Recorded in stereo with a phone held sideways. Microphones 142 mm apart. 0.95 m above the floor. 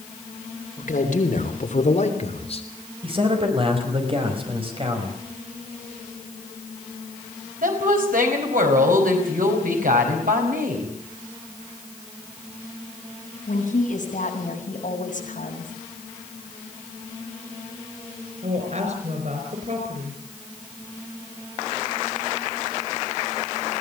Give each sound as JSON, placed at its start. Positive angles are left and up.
{"t": 0.8, "sound": "a man speaking", "side_deg": 75, "distance_m": 4.0}
{"t": 3.0, "sound": "a man speaking", "side_deg": -40, "distance_m": 4.5}
{"t": 7.6, "sound": "a woman speaking", "side_deg": -75, "distance_m": 5.0}
{"t": 13.5, "sound": "a woman speaking", "side_deg": 65, "distance_m": 6.0}
{"t": 18.4, "sound": "a woman speaking", "side_deg": -55, "distance_m": 5.5}